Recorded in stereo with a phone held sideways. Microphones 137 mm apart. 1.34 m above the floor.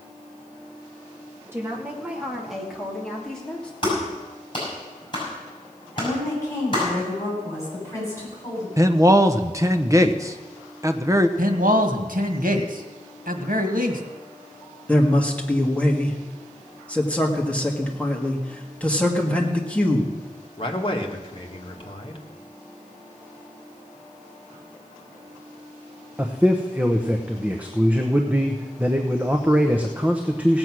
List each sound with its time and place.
1.5 s a woman speaking: 15° right (ahead or behind), 2.5 m; by 3.7 s 5° left (ahead or behind), 3.5 m
3.8 s a clap: 35° left (ahead or behind), 6 m
6.0 s a woman speaking: 20° left (ahead or behind), 8 m
8.8 s a man speaking: 25° right (ahead or behind), 0.8 m
11.4 s a man speaking: 80° right, 1.7 m
14.9 s a man speaking: 10° left (ahead or behind), 1.9 m
20.6 s a man speaking: 40° left (ahead or behind), 1.7 m
26.2 s a man speaking: 10° right (ahead or behind), 0.8 m